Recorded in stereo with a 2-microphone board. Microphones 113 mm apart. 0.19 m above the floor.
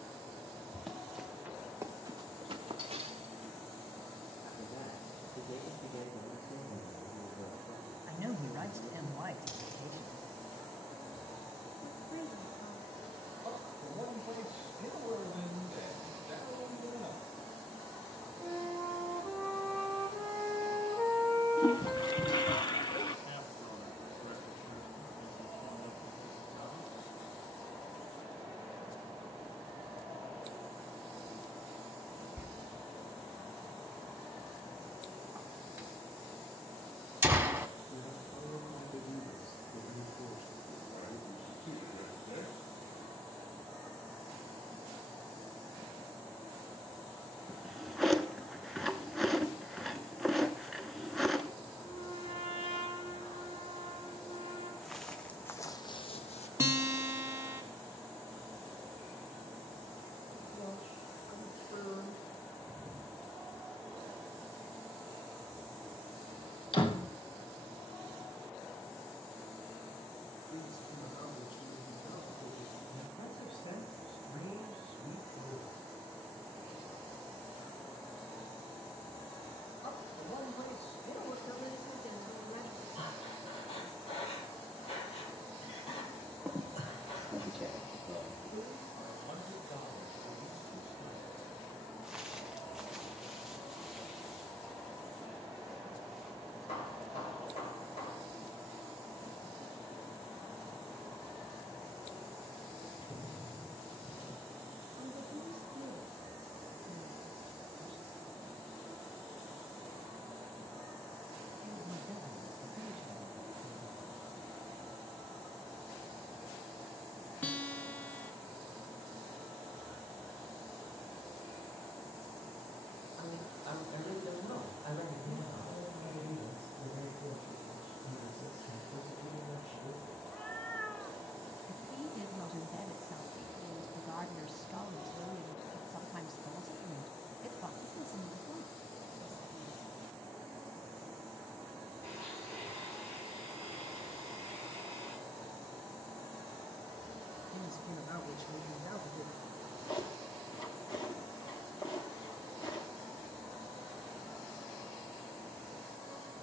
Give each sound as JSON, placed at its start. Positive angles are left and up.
{"t": 0.7, "sound": "running footsteps", "side_deg": 5, "distance_m": 1.9}
{"t": 4.4, "sound": "a man speaking", "side_deg": 70, "distance_m": 3.5}
{"t": 8.1, "sound": "a man speaking", "side_deg": -25, "distance_m": 1.3}
{"t": 9.5, "sound": "a dropped coin", "side_deg": 10, "distance_m": 3.5}
{"t": 11.8, "sound": "a woman speaking", "side_deg": 55, "distance_m": 1.7}
{"t": 13.4, "sound": "a man speaking", "side_deg": -10, "distance_m": 6.5}
{"t": 18.4, "sound": "a flute", "side_deg": 0, "distance_m": 3.0}
{"t": 21.6, "sound": "a toilet flushing", "side_deg": 45, "distance_m": 0.8}
{"t": 23.2, "sound": "a man speaking", "side_deg": 60, "distance_m": 2.0}
{"t": 32.4, "sound": "a door slam", "side_deg": -20, "distance_m": 1.2}
{"t": 37.9, "sound": "a man speaking", "side_deg": 60, "distance_m": 3.5}
{"t": 40.9, "sound": "a man speaking", "side_deg": 75, "distance_m": 6.0}
{"t": 47.5, "sound": "a drawer", "side_deg": 0, "distance_m": 0.9}
{"t": 51.8, "sound": "a trumpet", "side_deg": 60, "distance_m": 2.5}
{"t": 54.8, "sound": "footsteps", "side_deg": 0, "distance_m": 1.0}
{"t": 56.6, "sound": "a guitar", "side_deg": -25, "distance_m": 1.0}
{"t": 60.3, "sound": "a woman speaking", "side_deg": 70, "distance_m": 6.5}
{"t": 62.6, "sound": "a thud", "side_deg": 10, "distance_m": 4.0}
{"t": 66.7, "sound": "a door slam", "side_deg": 55, "distance_m": 1.7}
{"t": 70.5, "sound": "a man speaking", "side_deg": 55, "distance_m": 3.0}
{"t": 72.9, "sound": "a man speaking", "side_deg": 55, "distance_m": 6.5}
{"t": 79.8, "sound": "a man speaking", "side_deg": 70, "distance_m": 7.0}
{"t": 81.5, "sound": "a woman speaking", "side_deg": 50, "distance_m": 3.0}
{"t": 83.0, "sound": "breathing", "side_deg": 65, "distance_m": 3.0}
{"t": 86.5, "sound": "a squeak", "side_deg": -5, "distance_m": 2.5}
{"t": 88.5, "sound": "a man speaking", "side_deg": 80, "distance_m": 8.0}
{"t": 92.0, "sound": "footsteps", "side_deg": -5, "distance_m": 2.0}
{"t": 96.7, "sound": "hammering", "side_deg": 80, "distance_m": 5.0}
{"t": 103.0, "sound": "an explosion", "side_deg": 55, "distance_m": 1.7}
{"t": 105.0, "sound": "a woman speaking", "side_deg": -50, "distance_m": 3.0}
{"t": 111.6, "sound": "a man speaking", "side_deg": -5, "distance_m": 1.3}
{"t": 117.4, "sound": "a guitar", "side_deg": 15, "distance_m": 0.8}
{"t": 123.2, "sound": "a man speaking", "side_deg": 60, "distance_m": 8.5}
{"t": 125.2, "sound": "a man speaking", "side_deg": 65, "distance_m": 9.0}
{"t": 130.2, "sound": "a cat meowing", "side_deg": 15, "distance_m": 0.9}
{"t": 131.7, "sound": "a woman speaking", "side_deg": 0, "distance_m": 1.1}
{"t": 137.8, "sound": "a woman speaking", "side_deg": 60, "distance_m": 3.0}
{"t": 142.0, "sound": "a blender", "side_deg": 25, "distance_m": 9.0}
{"t": 147.5, "sound": "a man speaking", "side_deg": 35, "distance_m": 2.5}
{"t": 149.4, "sound": "a drawer", "side_deg": 40, "distance_m": 2.5}